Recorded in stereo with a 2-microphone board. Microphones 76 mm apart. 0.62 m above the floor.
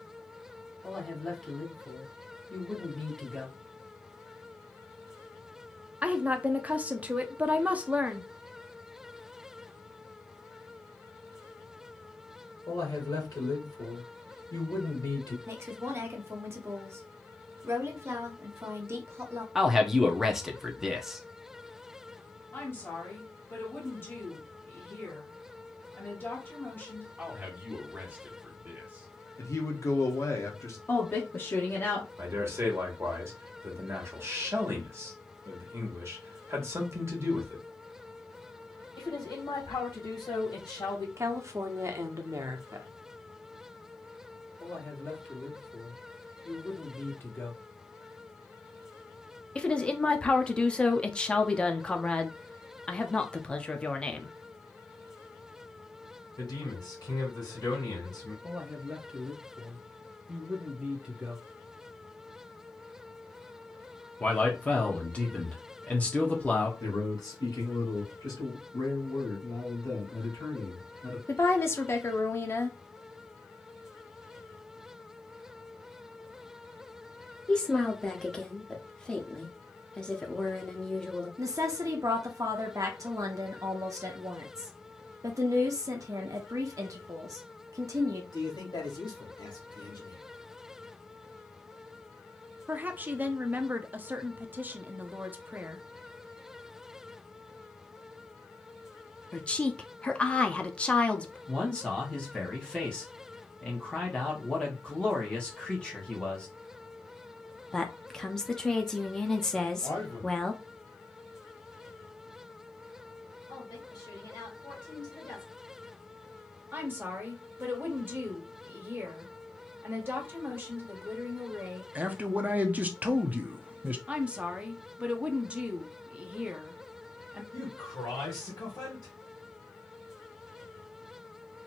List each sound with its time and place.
0.8 s a man speaking: 5° left (ahead or behind), 1.6 m
6.0 s a woman speaking: 20° right (ahead or behind), 0.6 m
12.7 s a man speaking: 60° left (ahead or behind), 2 m
15.5 s a woman speaking: 35° right (ahead or behind), 0.9 m
19.6 s a man speaking: 5° right (ahead or behind), 0.7 m
22.5 s a woman speaking: 30° left (ahead or behind), 1.7 m
27.2 s a man speaking: 20° right (ahead or behind), 1.6 m
29.4 s a man speaking: 40° left (ahead or behind), 1.0 m
30.9 s a woman speaking: 30° left (ahead or behind), 1.0 m
32.2 s a man speaking: 40° right (ahead or behind), 1.5 m
39.0 s a woman speaking: 80° left, 2.5 m
41.2 s a woman speaking: 45° right (ahead or behind), 0.9 m
44.6 s a man speaking: 30° left (ahead or behind), 1.4 m
49.5 s a woman speaking: 10° left (ahead or behind), 0.6 m
56.4 s a man speaking: 65° left (ahead or behind), 3 m
58.4 s a man speaking: 15° right (ahead or behind), 0.8 m
64.2 s a man speaking: 20° left (ahead or behind), 1.0 m
66.8 s a man speaking: 65° left (ahead or behind), 2.5 m
71.3 s a woman speaking: 35° left (ahead or behind), 0.8 m
77.5 s a woman speaking: 10° left (ahead or behind), 1.0 m
81.4 s a woman speaking: 45° right (ahead or behind), 0.9 m
88.3 s a man speaking: 75° left (ahead or behind), 2 m
92.7 s a woman speaking: 25° right (ahead or behind), 0.6 m
99.3 s a woman speaking: 15° left (ahead or behind), 0.6 m
101.5 s a man speaking: 15° left (ahead or behind), 1.3 m
107.7 s a woman speaking: 5° left (ahead or behind), 0.6 m
109.8 s a man speaking: 60° left (ahead or behind), 2 m
113.5 s a woman speaking: 70° left (ahead or behind), 2.5 m
116.7 s a woman speaking: 25° right (ahead or behind), 1.5 m
122.0 s a man speaking: 20° right (ahead or behind), 0.6 m
124.1 s a woman speaking: 15° right (ahead or behind), 0.7 m
127.5 s a man speaking: 55° left (ahead or behind), 1.7 m